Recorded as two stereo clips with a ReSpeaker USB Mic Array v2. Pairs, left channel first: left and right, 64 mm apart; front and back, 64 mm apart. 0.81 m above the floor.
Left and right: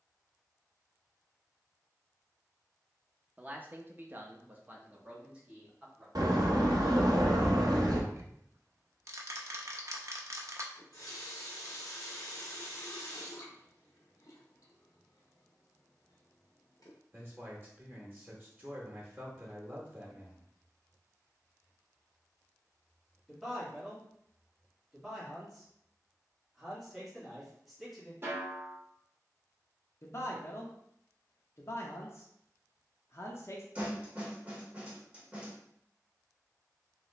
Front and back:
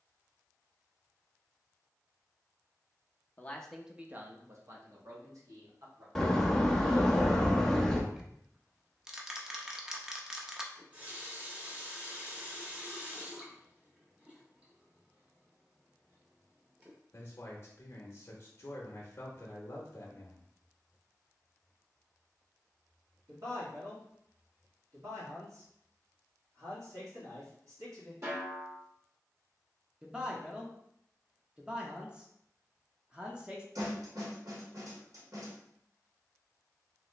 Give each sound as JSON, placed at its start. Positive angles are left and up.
{"t": 3.4, "sound": "a man speaking", "azimuth_deg": -35, "distance_m": 0.5}
{"t": 6.2, "sound": "a door slam", "azimuth_deg": -80, "distance_m": 0.6}
{"t": 8.1, "sound": "ticking", "azimuth_deg": -100, "distance_m": 0.5}
{"t": 10.8, "sound": "a running tap", "azimuth_deg": 110, "distance_m": 1.0}
{"t": 17.1, "sound": "a man speaking", "azimuth_deg": -40, "distance_m": 0.7}
{"t": 23.3, "sound": "a man speaking", "azimuth_deg": 180, "distance_m": 1.8}
{"t": 28.2, "sound": "a snare drum", "azimuth_deg": -145, "distance_m": 1.5}
{"t": 30.0, "sound": "a man speaking", "azimuth_deg": 110, "distance_m": 0.5}
{"t": 33.8, "sound": "a snare drum", "azimuth_deg": -160, "distance_m": 1.0}